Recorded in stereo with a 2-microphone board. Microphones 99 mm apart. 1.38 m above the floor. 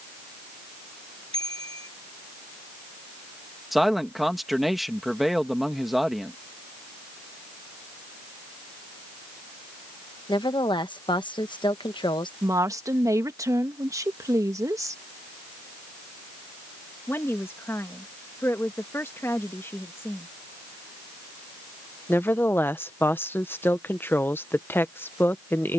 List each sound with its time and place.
1.3 s a bicycle bell: 70° right (ahead or behind)
3.7 s a man speaking: centre (ahead or behind)
10.3 s a woman speaking: 50° left (ahead or behind)
12.4 s a woman speaking: 35° right (ahead or behind)
17.1 s a woman speaking: 25° left (ahead or behind)
22.1 s a woman speaking: 20° left (ahead or behind)